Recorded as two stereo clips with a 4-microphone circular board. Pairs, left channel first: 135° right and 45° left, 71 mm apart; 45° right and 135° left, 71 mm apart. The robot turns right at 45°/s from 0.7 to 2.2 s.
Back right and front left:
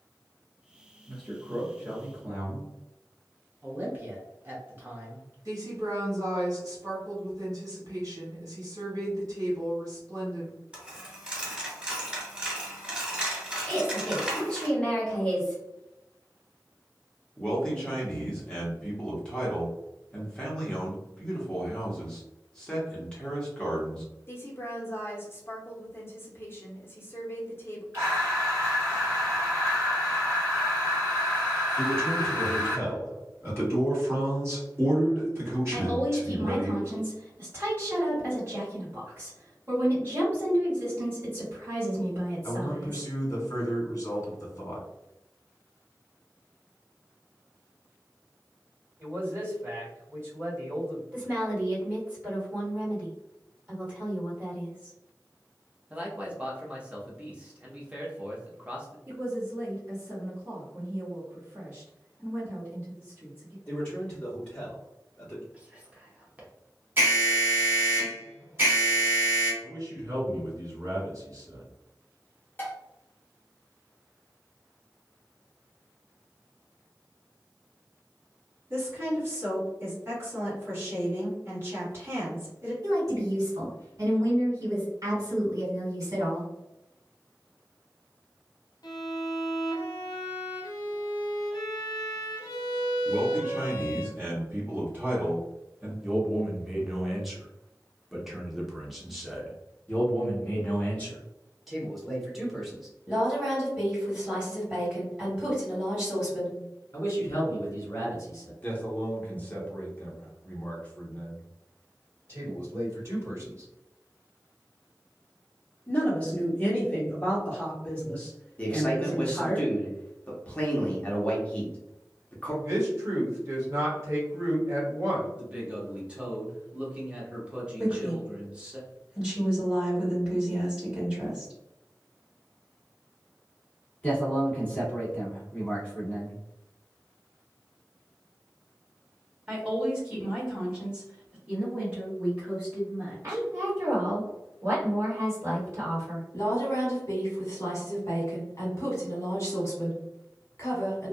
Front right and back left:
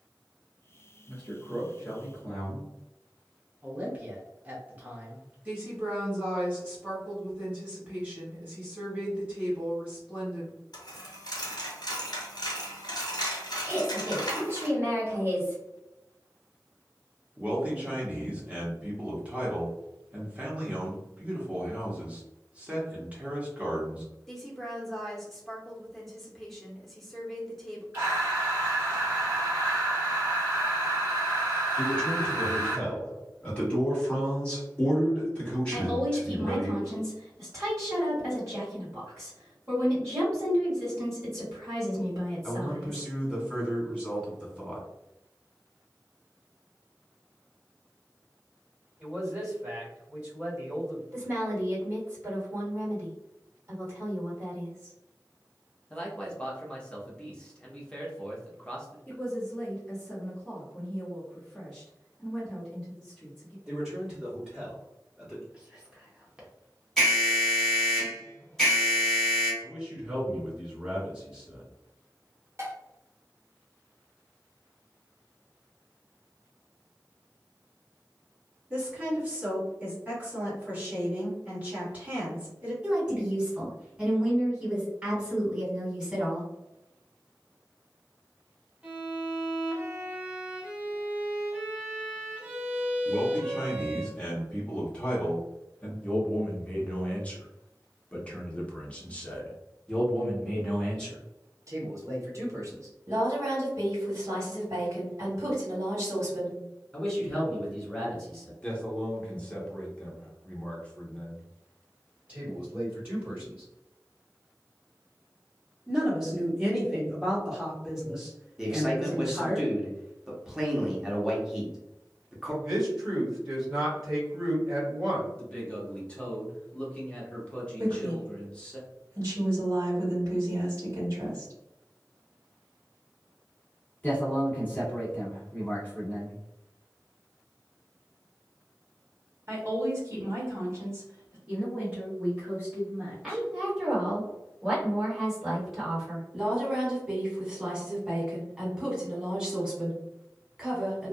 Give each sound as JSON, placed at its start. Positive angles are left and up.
{"t": 1.1, "sound": "a man speaking", "azimuth_deg": -30, "distance_m": 1.0}
{"t": 3.6, "sound": "a man speaking", "azimuth_deg": 85, "distance_m": 1.0}
{"t": 5.5, "sound": "a woman speaking", "azimuth_deg": 70, "distance_m": 1.8}
{"t": 10.7, "sound": "a dropped coin", "azimuth_deg": -30, "distance_m": 1.1}
{"t": 13.7, "sound": "a woman speaking", "azimuth_deg": 160, "distance_m": 1.2}
{"t": 17.4, "sound": "a man speaking", "azimuth_deg": 170, "distance_m": 0.9}
{"t": 24.3, "sound": "a woman speaking", "azimuth_deg": -125, "distance_m": 0.8}
{"t": 27.9, "sound": "breathing", "azimuth_deg": 85, "distance_m": 2.0}
{"t": 31.8, "sound": "a man speaking", "azimuth_deg": 20, "distance_m": 1.4}
{"t": 35.7, "sound": "a woman speaking", "azimuth_deg": 100, "distance_m": 1.7}
{"t": 42.4, "sound": "a man speaking", "azimuth_deg": -145, "distance_m": 1.1}
{"t": 49.0, "sound": "a man speaking", "azimuth_deg": 75, "distance_m": 1.9}
{"t": 51.1, "sound": "a woman speaking", "azimuth_deg": 100, "distance_m": 1.8}
{"t": 55.9, "sound": "a man speaking", "azimuth_deg": 5, "distance_m": 0.7}
{"t": 59.1, "sound": "a woman speaking", "azimuth_deg": 30, "distance_m": 1.0}
{"t": 63.7, "sound": "a man speaking", "azimuth_deg": -160, "distance_m": 0.9}
{"t": 65.5, "sound": "whispering", "azimuth_deg": 80, "distance_m": 0.8}
{"t": 67.0, "sound": "an alarm", "azimuth_deg": 35, "distance_m": 1.8}
{"t": 69.6, "sound": "a man speaking", "azimuth_deg": 65, "distance_m": 2.0}
{"t": 72.6, "sound": "dishes clattering", "azimuth_deg": 175, "distance_m": 0.8}
{"t": 78.7, "sound": "a woman speaking", "azimuth_deg": 75, "distance_m": 1.4}
{"t": 82.8, "sound": "a woman speaking", "azimuth_deg": 65, "distance_m": 2.0}
{"t": 88.8, "sound": "a violin", "azimuth_deg": -145, "distance_m": 0.7}
{"t": 93.0, "sound": "a man speaking", "azimuth_deg": 15, "distance_m": 0.9}
{"t": 96.0, "sound": "a man speaking", "azimuth_deg": -40, "distance_m": 0.7}
{"t": 99.9, "sound": "a man speaking", "azimuth_deg": -100, "distance_m": 0.7}
{"t": 101.7, "sound": "a man speaking", "azimuth_deg": 130, "distance_m": 1.1}
{"t": 103.1, "sound": "a woman speaking", "azimuth_deg": 115, "distance_m": 1.9}
{"t": 106.9, "sound": "a man speaking", "azimuth_deg": -120, "distance_m": 1.4}
{"t": 108.6, "sound": "a man speaking", "azimuth_deg": -95, "distance_m": 0.8}
{"t": 112.3, "sound": "a man speaking", "azimuth_deg": 75, "distance_m": 1.8}
{"t": 115.9, "sound": "a woman speaking", "azimuth_deg": -150, "distance_m": 0.8}
{"t": 118.6, "sound": "a man speaking", "azimuth_deg": -155, "distance_m": 0.7}
{"t": 122.6, "sound": "a man speaking", "azimuth_deg": 55, "distance_m": 1.4}
{"t": 125.4, "sound": "a man speaking", "azimuth_deg": 0, "distance_m": 0.8}
{"t": 127.8, "sound": "a woman speaking", "azimuth_deg": 115, "distance_m": 1.9}
{"t": 134.0, "sound": "a man speaking", "azimuth_deg": -80, "distance_m": 1.4}
{"t": 139.5, "sound": "a woman speaking", "azimuth_deg": 110, "distance_m": 1.5}
{"t": 141.5, "sound": "a woman speaking", "azimuth_deg": 95, "distance_m": 1.2}
{"t": 143.2, "sound": "a woman speaking", "azimuth_deg": 50, "distance_m": 1.5}
{"t": 146.3, "sound": "a woman speaking", "azimuth_deg": -150, "distance_m": 1.2}